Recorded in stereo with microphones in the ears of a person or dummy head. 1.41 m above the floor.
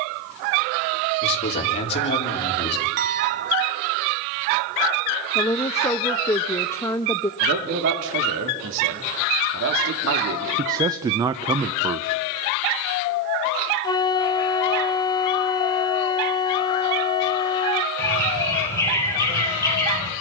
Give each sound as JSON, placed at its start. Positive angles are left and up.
{"t": 1.2, "sound": "a man speaking", "side_deg": 40, "distance_m": 4.5}
{"t": 3.0, "sound": "a clink", "side_deg": -45, "distance_m": 0.6}
{"t": 5.3, "sound": "a woman speaking", "side_deg": 10, "distance_m": 0.5}
{"t": 7.4, "sound": "a man speaking", "side_deg": -70, "distance_m": 3.5}
{"t": 10.6, "sound": "a man speaking", "side_deg": -25, "distance_m": 0.5}
{"t": 13.8, "sound": "a flute", "side_deg": 20, "distance_m": 0.7}
{"t": 18.0, "sound": "a bird", "side_deg": 20, "distance_m": 5.0}